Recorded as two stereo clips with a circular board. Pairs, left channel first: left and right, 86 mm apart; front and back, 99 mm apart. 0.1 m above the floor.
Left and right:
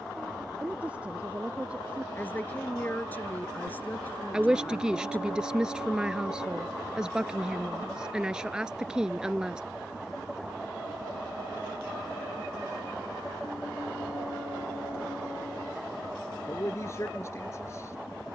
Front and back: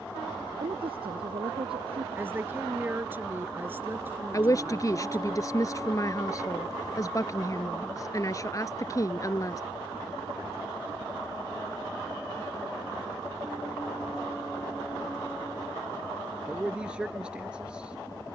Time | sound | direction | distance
0.6 | a woman speaking | 165° right | ?
2.1 | a woman speaking | 135° left | ?
4.3 | a woman speaking | 15° right | ?
16.5 | a man speaking | 105° left | ?